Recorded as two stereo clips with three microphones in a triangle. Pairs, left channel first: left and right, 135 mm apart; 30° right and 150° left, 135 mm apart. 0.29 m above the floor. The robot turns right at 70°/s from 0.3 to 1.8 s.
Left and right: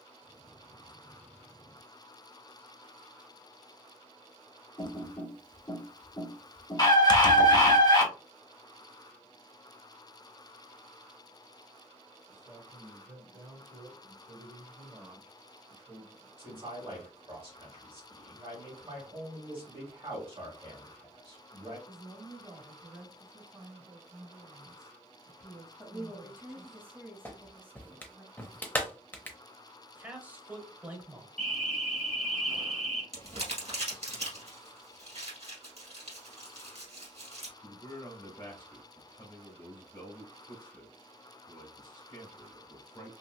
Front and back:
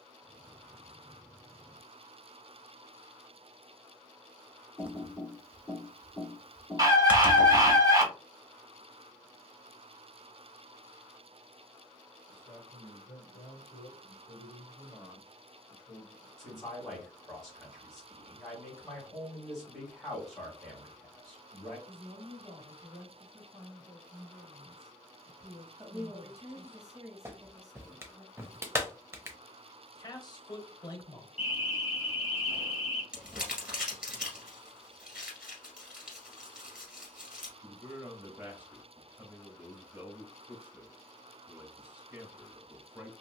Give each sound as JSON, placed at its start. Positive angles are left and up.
{"t": 4.8, "sound": "typing on a keyboard", "azimuth_deg": 80, "distance_m": 0.6}
{"t": 6.8, "sound": "a scream", "azimuth_deg": 115, "distance_m": 1.5}
{"t": 12.3, "sound": "a man speaking", "azimuth_deg": -150, "distance_m": 1.9}
{"t": 16.4, "sound": "a man speaking", "azimuth_deg": -120, "distance_m": 1.8}
{"t": 21.9, "sound": "a woman speaking", "azimuth_deg": -175, "distance_m": 1.9}
{"t": 25.8, "sound": "a woman speaking", "azimuth_deg": -160, "distance_m": 1.2}
{"t": 27.2, "sound": "a clap", "azimuth_deg": 135, "distance_m": 0.6}
{"t": 29.9, "sound": "a man speaking", "azimuth_deg": -25, "distance_m": 1.0}
{"t": 31.4, "sound": "an alarm", "azimuth_deg": -65, "distance_m": 1.3}
{"t": 33.1, "sound": "crumpling", "azimuth_deg": -125, "distance_m": 1.7}
{"t": 37.6, "sound": "a man speaking", "azimuth_deg": 85, "distance_m": 1.0}